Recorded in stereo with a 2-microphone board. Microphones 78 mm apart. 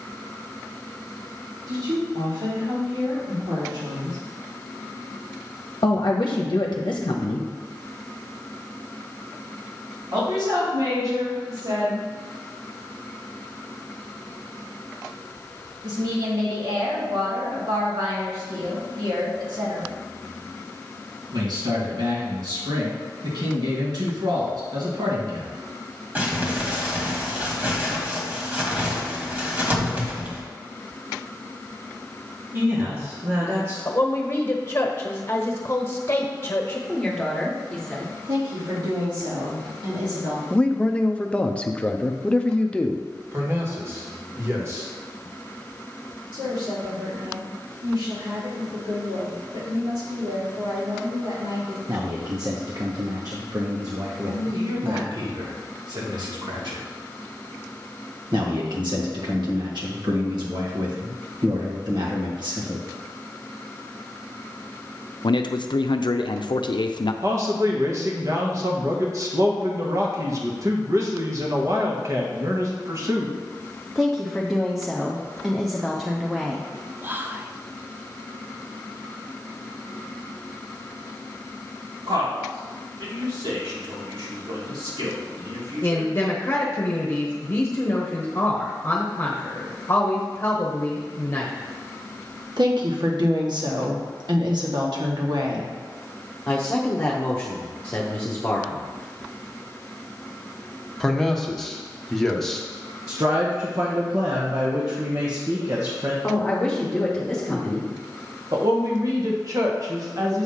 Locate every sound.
1.7 s a woman speaking: 75° right (ahead or behind), 3.5 m; by 4.2 s 85° right, 3.5 m
5.8 s a man speaking: 65° left (ahead or behind), 0.8 m
10.1 s a woman speaking: 70° right (ahead or behind), 3.5 m
15.8 s a woman speaking: 60° right (ahead or behind), 2 m
21.3 s a man speaking: 65° right (ahead or behind), 2.5 m
26.1 s crumpling: 25° right (ahead or behind), 1.7 m
32.5 s a man speaking: 50° right (ahead or behind), 1.9 m
33.9 s a woman speaking: 30° left (ahead or behind), 1.1 m
36.9 s a woman speaking: 10° left (ahead or behind), 1.5 m
38.3 s a woman speaking: 75° right (ahead or behind), 3.5 m
40.5 s a man speaking: 15° left (ahead or behind), 0.6 m
43.3 s a man speaking: 35° right (ahead or behind), 1.8 m
46.3 s a woman speaking: 80° right, 3 m
51.9 s a man speaking: 50° right (ahead or behind), 0.8 m
54.3 s a man speaking: 75° right (ahead or behind), 2 m
58.3 s a man speaking: 75° right (ahead or behind), 1.8 m
65.2 s a man speaking: 75° left (ahead or behind), 0.5 m
67.2 s a man speaking: 40° right (ahead or behind), 1.4 m
74.0 s a woman speaking: centre (ahead or behind), 0.7 m
77.0 s whispering: 25° right (ahead or behind), 0.6 m
82.1 s a man speaking: 85° right, 3 m
85.8 s a man speaking: 30° left (ahead or behind), 1.1 m
92.6 s a woman speaking: 70° right (ahead or behind), 1.4 m
96.5 s a man speaking: 25° left (ahead or behind), 0.9 m
101.0 s a man speaking: 5° left (ahead or behind), 1.2 m
103.1 s a man speaking: 45° right (ahead or behind), 1.2 m
106.2 s a man speaking: 15° left (ahead or behind), 1.3 m
108.5 s a woman speaking: 50° right (ahead or behind), 1.5 m